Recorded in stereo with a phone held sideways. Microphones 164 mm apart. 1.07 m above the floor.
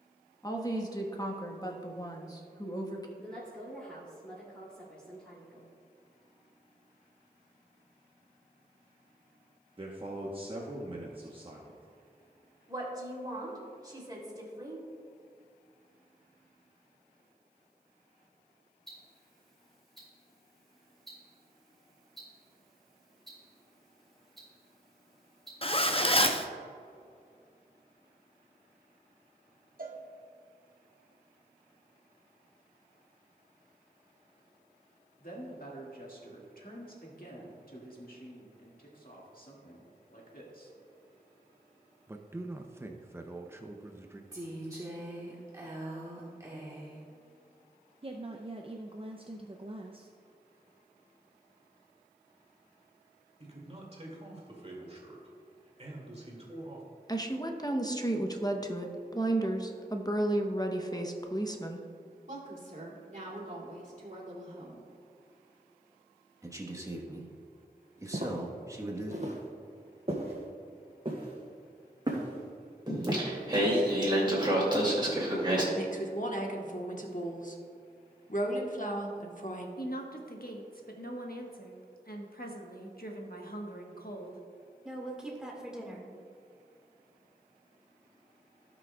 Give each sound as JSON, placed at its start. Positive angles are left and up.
{"t": 0.4, "sound": "a woman speaking", "side_deg": 25, "distance_m": 1.3}
{"t": 3.2, "sound": "a woman speaking", "side_deg": 5, "distance_m": 3.0}
{"t": 9.8, "sound": "a man speaking", "side_deg": -35, "distance_m": 0.9}
{"t": 12.7, "sound": "a woman speaking", "side_deg": -25, "distance_m": 2.5}
{"t": 18.9, "sound": "ticking", "side_deg": 0, "distance_m": 3.0}
{"t": 25.6, "sound": "a zipper", "side_deg": 35, "distance_m": 0.5}
{"t": 29.8, "sound": "a cowbell", "side_deg": -60, "distance_m": 0.9}
{"t": 35.2, "sound": "a woman speaking", "side_deg": 65, "distance_m": 1.9}
{"t": 42.1, "sound": "a man speaking", "side_deg": -15, "distance_m": 0.6}
{"t": 44.3, "sound": "a woman speaking", "side_deg": -20, "distance_m": 1.3}
{"t": 48.0, "sound": "a woman speaking", "side_deg": -35, "distance_m": 0.5}
{"t": 53.4, "sound": "a man speaking", "side_deg": -40, "distance_m": 2.0}
{"t": 57.1, "sound": "a woman speaking", "side_deg": 25, "distance_m": 0.8}
{"t": 62.3, "sound": "a woman speaking", "side_deg": -45, "distance_m": 2.5}
{"t": 66.4, "sound": "a man speaking", "side_deg": -20, "distance_m": 1.3}
{"t": 68.1, "sound": "footsteps", "side_deg": -55, "distance_m": 1.8}
{"t": 72.9, "sound": "singing", "side_deg": -30, "distance_m": 2.5}
{"t": 75.8, "sound": "a woman speaking", "side_deg": 55, "distance_m": 1.1}
{"t": 79.8, "sound": "a woman speaking", "side_deg": 65, "distance_m": 1.2}
{"t": 84.8, "sound": "a woman speaking", "side_deg": -5, "distance_m": 1.7}